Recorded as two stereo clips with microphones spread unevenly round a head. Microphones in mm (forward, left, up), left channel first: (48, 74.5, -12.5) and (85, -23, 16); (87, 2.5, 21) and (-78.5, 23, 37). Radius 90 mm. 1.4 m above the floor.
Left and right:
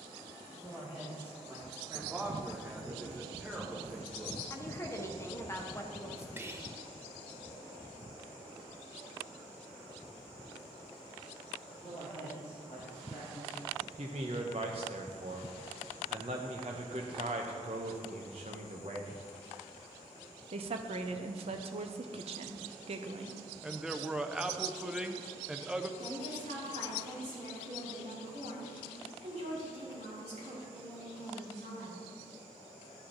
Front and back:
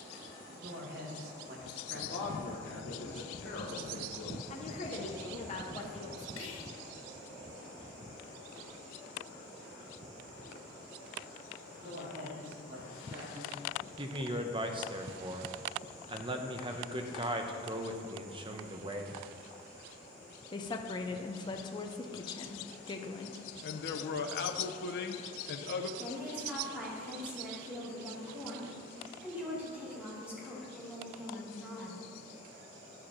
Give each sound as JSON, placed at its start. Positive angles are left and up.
{"t": 0.5, "sound": "a man speaking", "azimuth_deg": -155, "distance_m": 1.4}
{"t": 1.9, "sound": "a man speaking", "azimuth_deg": 10, "distance_m": 1.1}
{"t": 4.5, "sound": "a woman speaking", "azimuth_deg": 45, "distance_m": 0.8}
{"t": 6.4, "sound": "whispering", "azimuth_deg": -5, "distance_m": 1.0}
{"t": 11.7, "sound": "a man speaking", "azimuth_deg": -145, "distance_m": 3.0}
{"t": 14.0, "sound": "a man speaking", "azimuth_deg": -125, "distance_m": 0.7}
{"t": 20.5, "sound": "a woman speaking", "azimuth_deg": -75, "distance_m": 0.6}
{"t": 23.6, "sound": "a man speaking", "azimuth_deg": 15, "distance_m": 0.7}
{"t": 26.0, "sound": "a woman speaking", "azimuth_deg": -105, "distance_m": 2.5}